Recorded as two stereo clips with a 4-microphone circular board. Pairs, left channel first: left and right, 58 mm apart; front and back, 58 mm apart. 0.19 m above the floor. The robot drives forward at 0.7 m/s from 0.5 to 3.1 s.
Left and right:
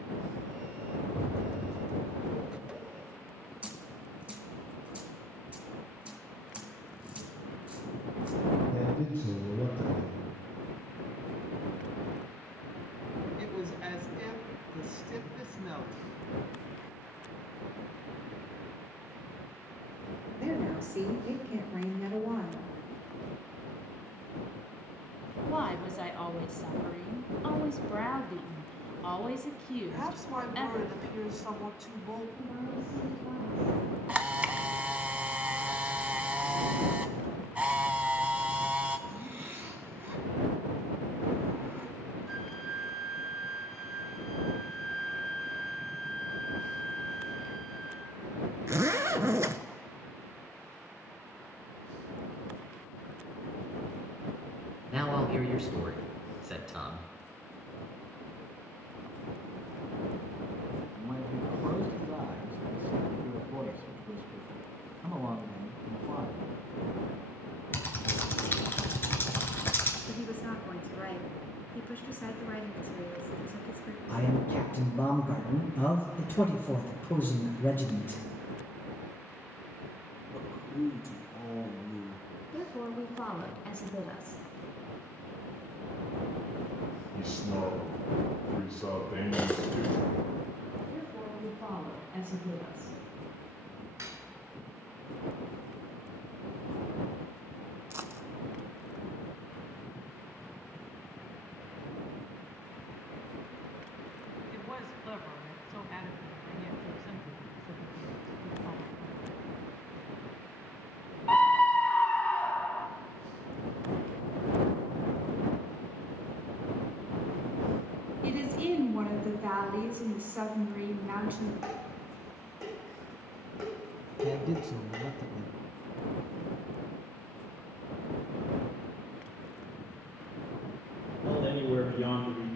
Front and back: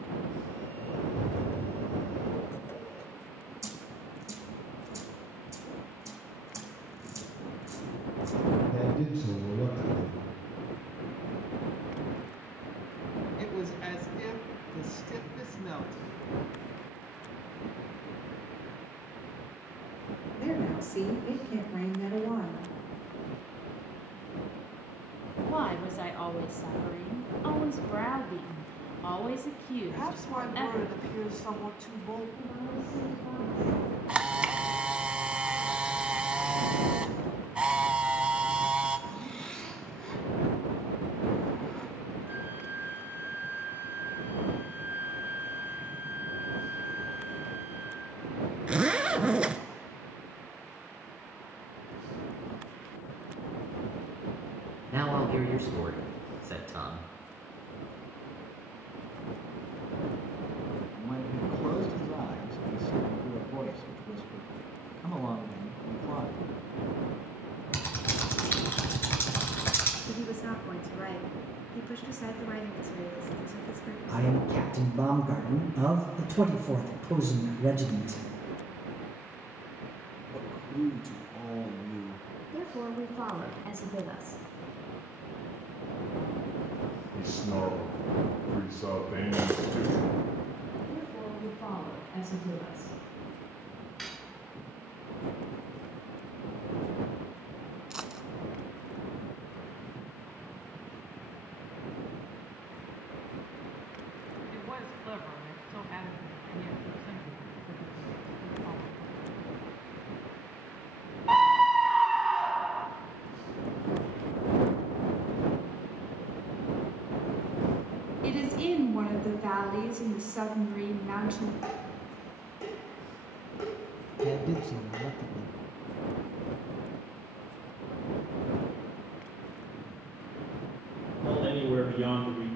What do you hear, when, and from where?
1.1 s an explosion: 30° right, 4 m; by 2.5 s 40° right, 3 m
3.6 s a dropped coin: 155° right, 2 m
8.7 s a man speaking: 40° left, 4.5 m
13.4 s a woman speaking: 55° right, 1.0 m
20.3 s a woman speaking: 35° right, 2.5 m
25.5 s a woman speaking: 25° left, 1.2 m
29.9 s a woman speaking: 20° right, 1.1 m
32.4 s a woman speaking: 30° right, 4.5 m
34.1 s a camera shutter: 130° right, 0.7 m
39.1 s a zipper: 60° right, 1.9 m
42.3 s a flute: 175° right, 1.3 m
48.7 s a zipper: 110° right, 0.6 m
54.9 s a man speaking: 165° right, 2.5 m
61.0 s a man speaking: 75° right, 1.3 m
67.7 s typing on a keyboard: 45° left, 1.5 m
70.1 s a woman speaking: 40° left, 1.7 m
74.1 s a man speaking: 130° left, 2 m
80.3 s a man speaking: 85° left, 4 m
82.5 s a woman speaking: 155° left, 1.5 m
87.1 s a man speaking: 20° left, 6 m
89.3 s cutlery clinking: 150° left, 1.5 m
90.9 s a woman speaking: 30° right, 5 m
94.0 s cutlery clinking: 85° right, 1.4 m
97.9 s a dropped coin: 105° right, 0.6 m
104.5 s a woman speaking: 175° left, 1.3 m
111.3 s a scream: 95° left, 1.1 m
118.2 s a woman speaking: 125° right, 1.8 m
121.6 s dishes clattering: 5° right, 7 m
124.2 s a man speaking: 25° right, 1.1 m
131.2 s a man speaking: 110° left, 3 m